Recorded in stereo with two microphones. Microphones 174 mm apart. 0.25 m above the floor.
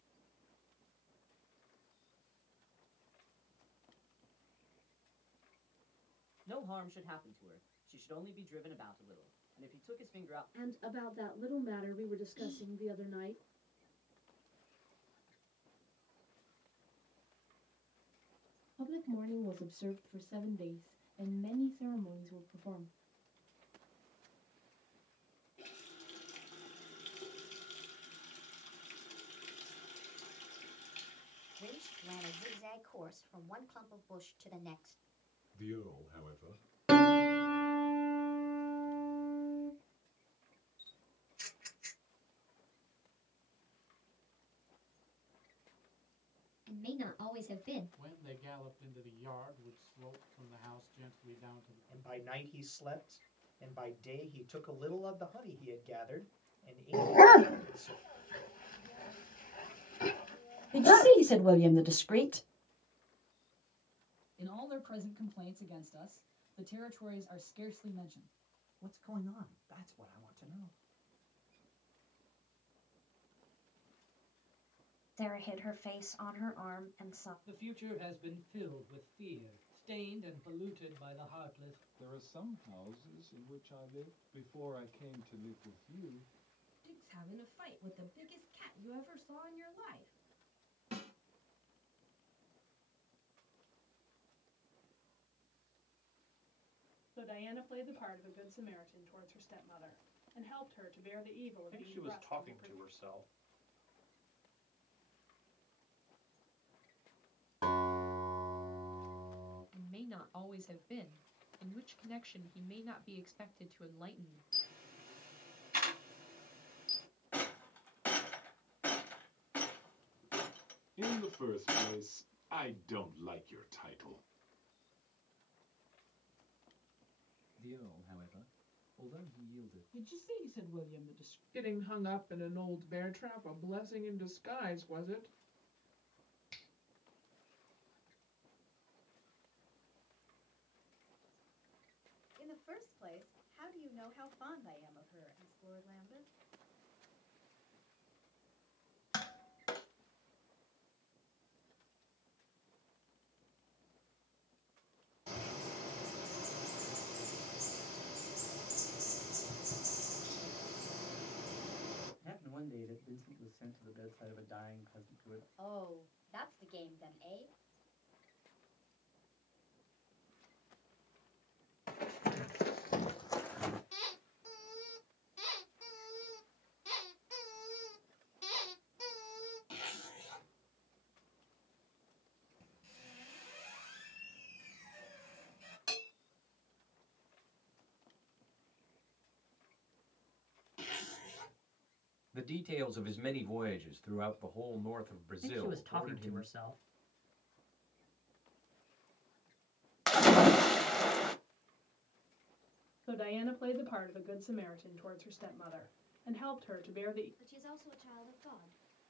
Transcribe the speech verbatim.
No harm should happen to her. She should only be driven about a little. And if he took his finger out... And about that little matter we were discussing the other night? Public mourning was observed for seven days, and many ceremonies were performed. Winch ran a zigzag course from one clump of bush to the next. The Earl, however... and may not always have been. When they galloped into the yard, which sloped from the house gently down to the... And by night he slept, and by day he took a little of the honey he had gathered, and ate it. Did you see, said William the Discreet? In all their present complaints against us, the territories are scarcely mentioned. What's going on? That's what I want to know. Sarah hid her face on her arm and sobbed. The future has been filled with fear, stained and polluted by the heartless. There are some houses in which I lived before I came to live with you. Dick's having a fight with the biggest cat you ever saw in your life. So Diana played the part of a good Samaritan towards her stepmother, and helped her to bear the evil of being she was talking to herself. And may not always have been, in which connection he may not be expected to enlighten you. In the first place, I don't like your title. The Earl, however, although he yielded... Did you see, said William the Discreet. Getting hung up in an old bear trap, a blessing in disguise, was it? In the first place, how do you know how fond I am of her? Asked Lord Lambeth. One day that Vincent was sent to the bedside of a dying cousin to it. Oh, that's the game then, eh? The details of his many voyages throughout the whole north of Brazil... I think she was talking to him. herself. So Diana played the part of a good Samaritan towards her stepmother, and helped her to bear the... But she's also a child of God.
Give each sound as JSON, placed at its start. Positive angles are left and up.
{"t": 6.5, "sound": "a man speaking", "side_deg": -15, "distance_m": 1.0}
{"t": 10.5, "sound": "a woman speaking", "side_deg": -50, "distance_m": 1.9}
{"t": 12.4, "sound": "whispering", "side_deg": -45, "distance_m": 2.0}
{"t": 18.8, "sound": "a woman speaking", "side_deg": -40, "distance_m": 1.9}
{"t": 25.6, "sound": "a running tap", "side_deg": 45, "distance_m": 1.1}
{"t": 31.6, "sound": "a woman speaking", "side_deg": 0, "distance_m": 1.1}
{"t": 35.5, "sound": "a man speaking", "side_deg": -40, "distance_m": 2.5}
{"t": 36.9, "sound": "a piano", "side_deg": -5, "distance_m": 0.8}
{"t": 40.8, "sound": "a camera shutter", "side_deg": -60, "distance_m": 1.5}
{"t": 46.7, "sound": "a woman speaking", "side_deg": -50, "distance_m": 2.5}
{"t": 48.0, "sound": "a man speaking", "side_deg": -35, "distance_m": 2.5}
{"t": 51.9, "sound": "a man speaking", "side_deg": 0, "distance_m": 1.6}
{"t": 56.9, "sound": "a dog barking", "side_deg": 55, "distance_m": 0.6}
{"t": 60.7, "sound": "a woman speaking", "side_deg": 10, "distance_m": 1.3}
{"t": 64.4, "sound": "a man speaking", "side_deg": -30, "distance_m": 1.3}
{"t": 68.8, "sound": "a man speaking", "side_deg": -20, "distance_m": 0.9}
{"t": 75.2, "sound": "a woman speaking", "side_deg": 15, "distance_m": 1.0}
{"t": 77.5, "sound": "a man speaking", "side_deg": -40, "distance_m": 1.3}
{"t": 82.0, "sound": "a man speaking", "side_deg": -25, "distance_m": 1.7}
{"t": 86.8, "sound": "a woman speaking", "side_deg": -50, "distance_m": 2.5}
{"t": 90.9, "sound": "a snare drum", "side_deg": -40, "distance_m": 1.3}
{"t": 97.2, "sound": "a woman speaking", "side_deg": 40, "distance_m": 1.7}
{"t": 101.7, "sound": "a man speaking", "side_deg": -35, "distance_m": 2.0}
{"t": 107.6, "sound": "a guitar", "side_deg": -35, "distance_m": 2.5}
{"t": 109.7, "sound": "a woman speaking", "side_deg": 5, "distance_m": 0.9}
{"t": 114.5, "sound": "a camera shutter", "side_deg": -60, "distance_m": 2.5}
{"t": 117.3, "sound": "a rattle", "side_deg": 10, "distance_m": 0.8}
{"t": 121.0, "sound": "a man speaking", "side_deg": -25, "distance_m": 2.0}
{"t": 127.6, "sound": "a man speaking", "side_deg": -20, "distance_m": 1.4}
{"t": 129.9, "sound": "a woman speaking", "side_deg": 10, "distance_m": 1.4}
{"t": 131.5, "sound": "a woman speaking", "side_deg": -65, "distance_m": 2.5}
{"t": 136.5, "sound": "a finger snap", "side_deg": 0, "distance_m": 1.0}
{"t": 142.4, "sound": "a woman speaking", "side_deg": -5, "distance_m": 1.1}
{"t": 149.1, "sound": "tapping", "side_deg": 25, "distance_m": 0.7}
{"t": 155.3, "sound": "a bird", "side_deg": -35, "distance_m": 2.5}
{"t": 162.2, "sound": "a man speaking", "side_deg": 20, "distance_m": 1.3}
{"t": 165.6, "sound": "a woman speaking", "side_deg": 5, "distance_m": 1.4}
{"t": 171.9, "sound": "running footsteps", "side_deg": 55, "distance_m": 1.1}
{"t": 173.9, "sound": "a squeak", "side_deg": 40, "distance_m": 1.6}
{"t": 179.7, "sound": "a zipper", "side_deg": 30, "distance_m": 1.3}
{"t": 182.6, "sound": "a squeak", "side_deg": -40, "distance_m": 2.5}
{"t": 185.9, "sound": "a bell", "side_deg": -20, "distance_m": 1.3}
{"t": 190.8, "sound": "a zipper", "side_deg": 45, "distance_m": 1.5}
{"t": 192.3, "sound": "a man speaking", "side_deg": -10, "distance_m": 1.3}
{"t": 195.4, "sound": "a man speaking", "side_deg": -50, "distance_m": 2.5}
{"t": 200.1, "sound": "a splash", "side_deg": 0, "distance_m": 0.6}
{"t": 203.1, "sound": "a woman speaking", "side_deg": 25, "distance_m": 1.5}
{"t": 207.4, "sound": "a woman speaking", "side_deg": 55, "distance_m": 1.6}